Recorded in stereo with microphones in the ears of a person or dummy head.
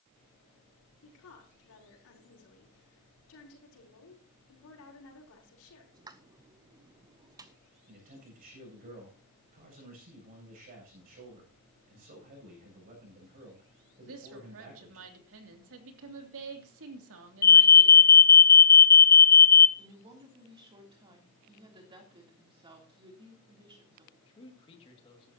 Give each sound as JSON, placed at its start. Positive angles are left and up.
{"t": 1.0, "sound": "a woman speaking", "side_deg": 75, "distance_m": 4.0}
{"t": 5.9, "sound": "a pop", "side_deg": -20, "distance_m": 0.7}
{"t": 7.9, "sound": "a man speaking", "side_deg": -45, "distance_m": 8.0}
{"t": 14.1, "sound": "a woman speaking", "side_deg": -70, "distance_m": 3.0}
{"t": 17.4, "sound": "an alarm", "side_deg": 20, "distance_m": 0.6}
{"t": 19.8, "sound": "a woman speaking", "side_deg": -25, "distance_m": 3.5}
{"t": 24.3, "sound": "a man speaking", "side_deg": 30, "distance_m": 2.5}